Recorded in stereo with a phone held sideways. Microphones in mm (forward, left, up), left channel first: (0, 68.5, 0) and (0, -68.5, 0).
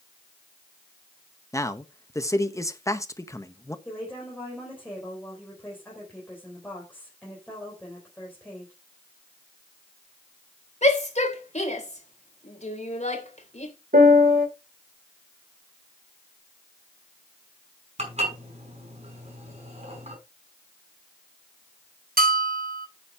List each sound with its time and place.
1.5 s a man speaking: 20° left (ahead or behind), 0.9 m
3.9 s a woman speaking: 10° left (ahead or behind), 4 m
10.8 s a shout: 50° left (ahead or behind), 3.5 m
13.9 s a piano: 85° right, 1.6 m
18.0 s dishes clattering: 50° right (ahead or behind), 5.5 m
22.2 s a bell: 85° right, 1.0 m